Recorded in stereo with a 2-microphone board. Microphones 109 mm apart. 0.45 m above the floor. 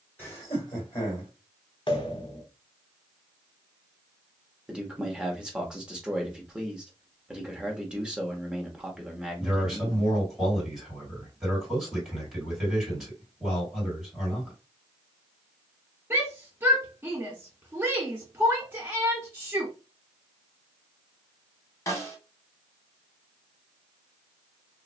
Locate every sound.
0.2 s laughter: 15° left (ahead or behind), 2 m; by 1.3 s 35° left (ahead or behind), 2.5 m
1.9 s a pop: 50° left (ahead or behind), 0.7 m
4.7 s a man speaking: 10° right (ahead or behind), 1.0 m
9.4 s a man speaking: 5° right (ahead or behind), 2.5 m
16.1 s a shout: 20° right (ahead or behind), 0.7 m
21.9 s a snare drum: 30° left (ahead or behind), 1.0 m